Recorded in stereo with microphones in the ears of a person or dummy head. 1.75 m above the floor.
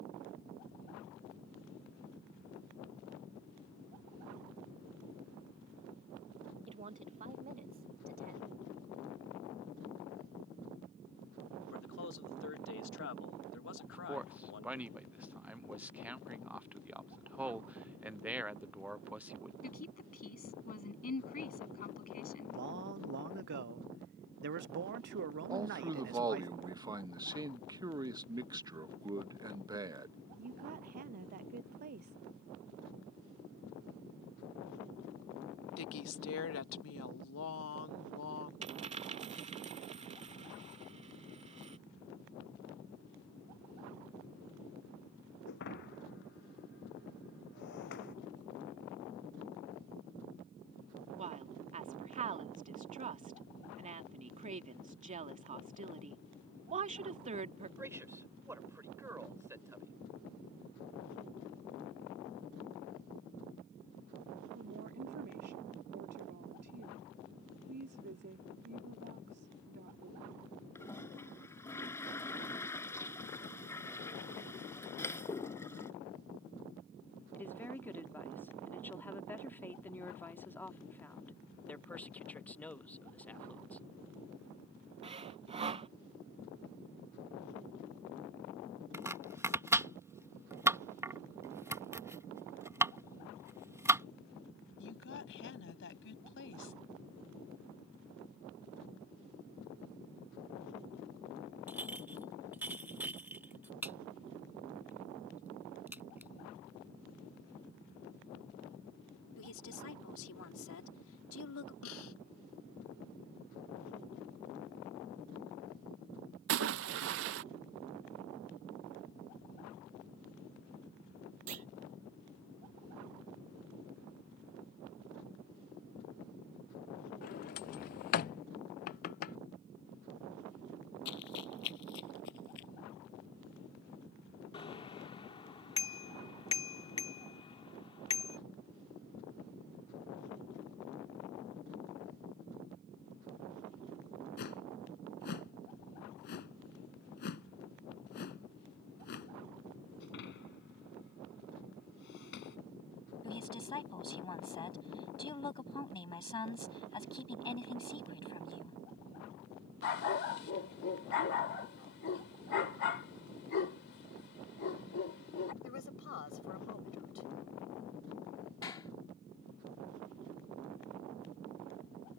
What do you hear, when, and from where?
6.7 s a woman speaking: 30° right (ahead or behind); by 8.6 s 45° right (ahead or behind)
11.7 s a man speaking: 65° left (ahead or behind)
13.9 s a man speaking: 5° right (ahead or behind)
19.6 s a woman speaking: 45° left (ahead or behind)
22.5 s a man speaking: 55° right (ahead or behind)
25.5 s a man speaking: 20° right (ahead or behind)
30.4 s a woman speaking: 45° right (ahead or behind)
35.8 s a woman speaking: 70° left (ahead or behind)
38.6 s a dropped coin: 30° right (ahead or behind)
45.5 s breaking glass: 55° left (ahead or behind)
51.2 s a woman speaking: 40° right (ahead or behind)
57.8 s a man speaking: 15° right (ahead or behind)
64.5 s a woman speaking: 50° right (ahead or behind)
70.8 s a toilet flushing: 15° left (ahead or behind)
77.3 s a woman speaking: 10° left (ahead or behind)
81.7 s a man speaking: 10° left (ahead or behind)
85.0 s sawing: 30° right (ahead or behind)
88.9 s chopping: 15° right (ahead or behind)
94.8 s a woman speaking: 70° left (ahead or behind)
101.7 s a clink: 5° right (ahead or behind)
103.8 s a crack: 10° right (ahead or behind)
109.4 s a woman speaking: 75° left (ahead or behind)
111.8 s a snare drum: 80° left
116.5 s a splash: 65° right (ahead or behind)
121.5 s a clunk: 40° right (ahead or behind)
127.2 s a sliding door: 40° left (ahead or behind)
128.9 s knocking: 40° left (ahead or behind)
131.1 s running footsteps: 55° left (ahead or behind); by 132.7 s 50° left (ahead or behind)
134.5 s a bicycle bell: 30° left (ahead or behind)
144.4 s a whoosh: 45° left (ahead or behind)
150.0 s breaking glass: 60° left (ahead or behind)
153.2 s a woman speaking: 25° left (ahead or behind)
159.8 s a dog barking: 60° left (ahead or behind)
165.6 s a woman speaking: 60° left (ahead or behind)
168.6 s a clap: 20° left (ahead or behind)